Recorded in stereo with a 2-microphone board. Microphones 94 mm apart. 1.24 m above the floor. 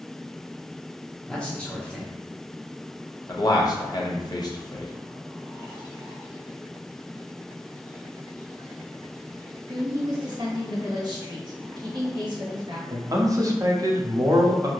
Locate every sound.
1.3 s a man speaking: 10° left (ahead or behind), 1.2 m
3.3 s a man speaking: 45° left (ahead or behind), 0.7 m
9.7 s a woman speaking: 50° right (ahead or behind), 1.3 m
12.9 s a man speaking: 40° right (ahead or behind), 0.6 m